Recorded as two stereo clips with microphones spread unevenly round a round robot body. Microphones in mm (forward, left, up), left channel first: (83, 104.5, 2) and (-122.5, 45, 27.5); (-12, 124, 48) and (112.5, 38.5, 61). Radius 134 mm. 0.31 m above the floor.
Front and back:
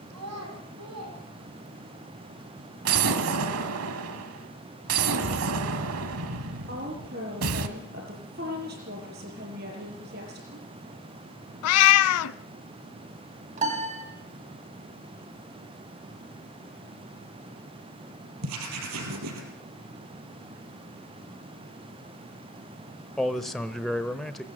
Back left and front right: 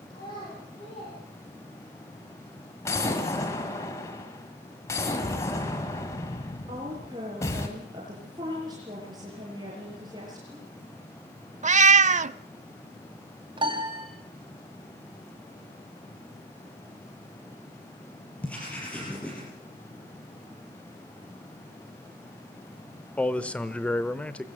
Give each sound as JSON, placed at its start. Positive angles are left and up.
{"t": 0.1, "sound": "a child speaking", "azimuth_deg": -145, "distance_m": 9.5}
{"t": 2.9, "sound": "an explosion", "azimuth_deg": -145, "distance_m": 1.5}
{"t": 6.7, "sound": "a woman speaking", "azimuth_deg": -105, "distance_m": 6.5}
{"t": 11.6, "sound": "a cat meowing", "azimuth_deg": 10, "distance_m": 0.6}
{"t": 13.6, "sound": "a piano", "azimuth_deg": -100, "distance_m": 2.5}
{"t": 18.4, "sound": "writing", "azimuth_deg": -130, "distance_m": 4.0}
{"t": 23.2, "sound": "a man speaking", "azimuth_deg": 85, "distance_m": 1.0}